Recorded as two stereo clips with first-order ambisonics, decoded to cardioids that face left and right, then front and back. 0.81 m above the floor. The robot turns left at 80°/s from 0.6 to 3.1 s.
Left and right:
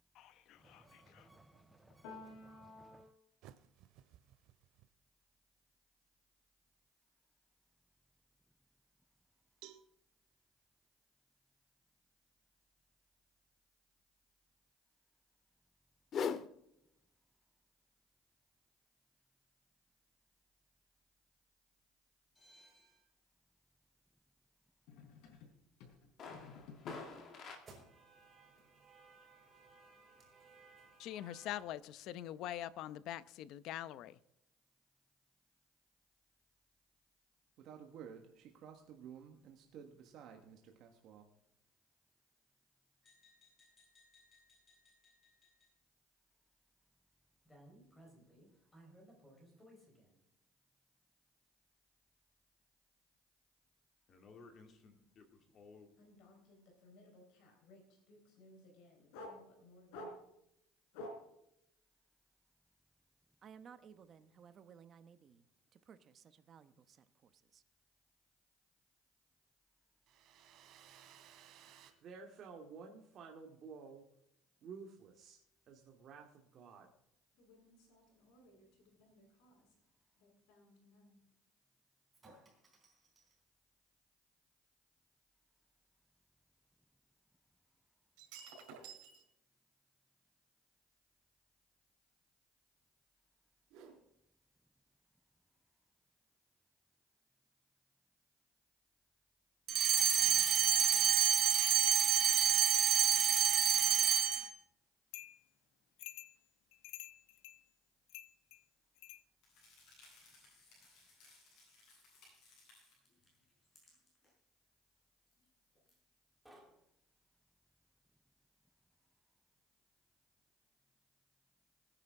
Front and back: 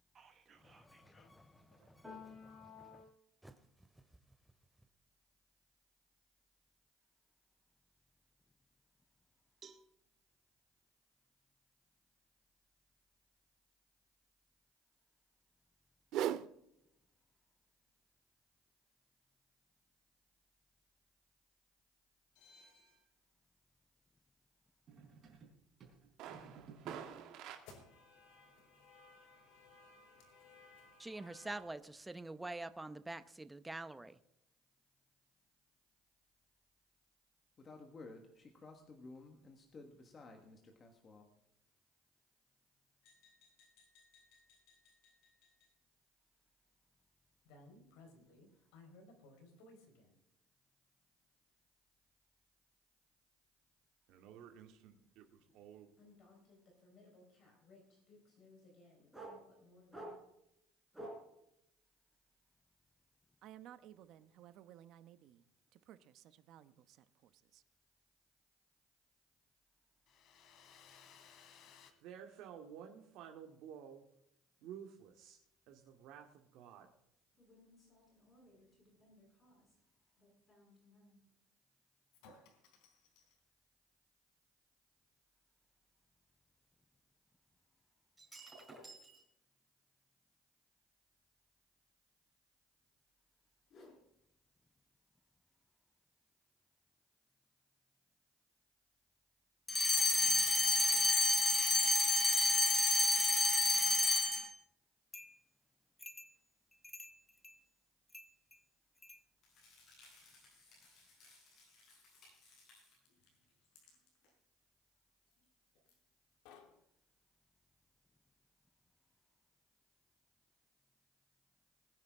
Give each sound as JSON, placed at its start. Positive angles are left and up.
{"t": 0.1, "sound": "whispering", "azimuth_deg": 120, "distance_m": 0.7}
{"t": 2.0, "sound": "a piano", "azimuth_deg": 95, "distance_m": 6.0}
{"t": 3.4, "sound": "a bird", "azimuth_deg": -90, "distance_m": 0.7}
{"t": 9.6, "sound": "a cowbell", "azimuth_deg": -115, "distance_m": 1.2}
{"t": 16.1, "sound": "a whoosh", "azimuth_deg": 145, "distance_m": 0.7}
{"t": 22.4, "sound": "a bell", "azimuth_deg": 15, "distance_m": 9.0}
{"t": 24.9, "sound": "cutlery clinking", "azimuth_deg": 115, "distance_m": 4.0}
{"t": 26.2, "sound": "a pop", "azimuth_deg": 145, "distance_m": 2.0}
{"t": 27.7, "sound": "an alarm", "azimuth_deg": -20, "distance_m": 5.0}
{"t": 31.0, "sound": "a woman speaking", "azimuth_deg": 95, "distance_m": 0.5}
{"t": 37.6, "sound": "a man speaking", "azimuth_deg": -60, "distance_m": 1.4}
{"t": 43.0, "sound": "tapping", "azimuth_deg": 25, "distance_m": 9.5}
{"t": 47.5, "sound": "a man speaking", "azimuth_deg": 10, "distance_m": 4.0}
{"t": 54.1, "sound": "a man speaking", "azimuth_deg": 150, "distance_m": 2.0}
{"t": 56.0, "sound": "a woman speaking", "azimuth_deg": 50, "distance_m": 4.5}
{"t": 59.1, "sound": "a dog barking", "azimuth_deg": 90, "distance_m": 3.5}
{"t": 63.4, "sound": "a woman speaking", "azimuth_deg": -145, "distance_m": 0.8}
{"t": 70.1, "sound": "a hair dryer", "azimuth_deg": -45, "distance_m": 1.7}
{"t": 72.0, "sound": "a woman speaking", "azimuth_deg": -145, "distance_m": 1.7}
{"t": 77.3, "sound": "a woman speaking", "azimuth_deg": 70, "distance_m": 7.5}
{"t": 82.1, "sound": "a clink", "azimuth_deg": -10, "distance_m": 3.5}
{"t": 88.2, "sound": "breaking glass", "azimuth_deg": -90, "distance_m": 5.0}
{"t": 93.7, "sound": "a whoosh", "azimuth_deg": -55, "distance_m": 4.0}
{"t": 99.7, "sound": "a fire alarm", "azimuth_deg": -70, "distance_m": 1.5}
{"t": 105.1, "sound": "a bell", "azimuth_deg": 85, "distance_m": 0.7}
{"t": 109.4, "sound": "a crack", "azimuth_deg": 50, "distance_m": 9.5}
{"t": 113.0, "sound": "crushing", "azimuth_deg": 20, "distance_m": 6.0}
{"t": 116.5, "sound": "knocking", "azimuth_deg": -5, "distance_m": 2.0}